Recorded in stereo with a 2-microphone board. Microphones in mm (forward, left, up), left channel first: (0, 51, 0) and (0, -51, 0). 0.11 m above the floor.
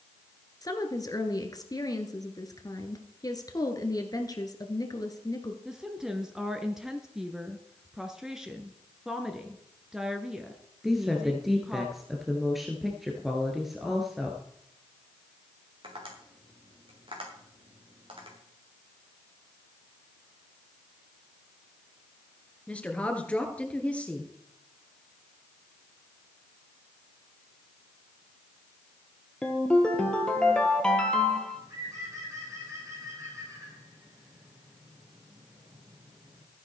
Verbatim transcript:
Some of his early experiences of this kind he has told in the adventures of Nicholas Nickleby. The symptoms are intense fever, prostration, vomiting, diarrhea. These are the defects of the motion picture qualities also. Mister Hobbs dropped into his seat.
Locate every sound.
0.6 s a woman speaking: 35° left (ahead or behind), 1.6 m
5.7 s a woman speaking: 5° right (ahead or behind), 1.3 m
10.8 s a woman speaking: centre (ahead or behind), 1.4 m
15.8 s tapping: 50° right (ahead or behind), 5 m
22.7 s a woman speaking: 10° left (ahead or behind), 1.9 m
29.4 s a ringtone: 10° left (ahead or behind), 1.7 m
31.5 s a bird: 30° right (ahead or behind), 5.5 m